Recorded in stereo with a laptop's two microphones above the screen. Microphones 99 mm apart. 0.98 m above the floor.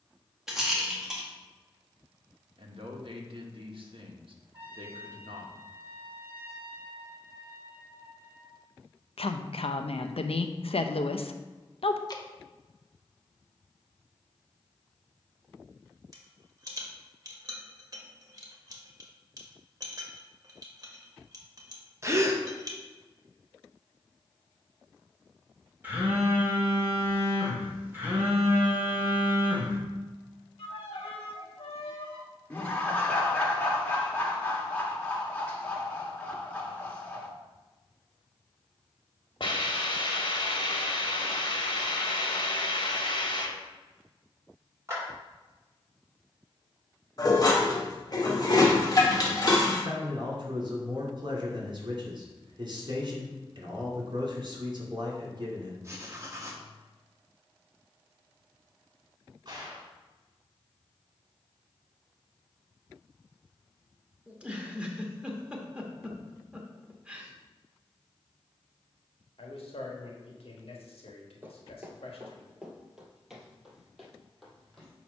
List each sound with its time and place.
0.5 s a rattle: 5° right (ahead or behind), 1.9 m
2.6 s a man speaking: 60° right (ahead or behind), 1.2 m
4.5 s a trumpet: 25° right (ahead or behind), 2 m
9.2 s a woman speaking: 75° left (ahead or behind), 0.5 m
12.1 s dripping: 40° left (ahead or behind), 0.7 m
16.1 s a rattle: 40° right (ahead or behind), 1.3 m
22.0 s a gasp: 30° right (ahead or behind), 0.9 m
25.8 s a phone buzzing: 20° right (ahead or behind), 2 m
30.6 s a violin: 75° left (ahead or behind), 1.1 m
32.5 s laughter: 15° left (ahead or behind), 1.7 m
39.4 s a hiss: 60° left (ahead or behind), 1.4 m
44.9 s a clap: 30° right (ahead or behind), 3 m
47.2 s dishes clattering: 40° left (ahead or behind), 0.8 m
49.7 s a man speaking: 50° right (ahead or behind), 2.5 m
55.8 s writing: 30° right (ahead or behind), 0.8 m
59.5 s a gunshot: 45° right (ahead or behind), 2.5 m
64.3 s a giggle: 10° right (ahead or behind), 0.8 m
69.4 s a man speaking: 75° left (ahead or behind), 1.4 m
71.4 s footsteps: 20° right (ahead or behind), 1.1 m; by 74.9 s 5° left (ahead or behind), 2.5 m